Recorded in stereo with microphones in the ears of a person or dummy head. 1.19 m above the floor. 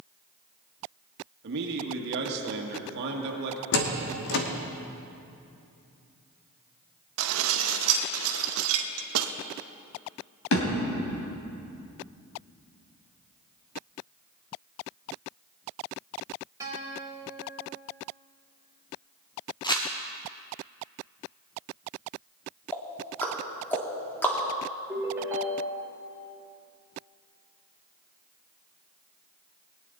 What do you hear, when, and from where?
1.4 s a man speaking: 55° right (ahead or behind), 1.6 m
3.7 s a door slam: 55° left (ahead or behind), 1.2 m
7.2 s dishes clattering: 80° right, 0.7 m
10.5 s a thud: 75° left (ahead or behind), 3 m
16.6 s a guitar: 20° right (ahead or behind), 2 m
19.6 s crumpling: 20° left (ahead or behind), 1.3 m
22.7 s ticking: 15° left (ahead or behind), 1.8 m
24.9 s a ringtone: 15° right (ahead or behind), 2.5 m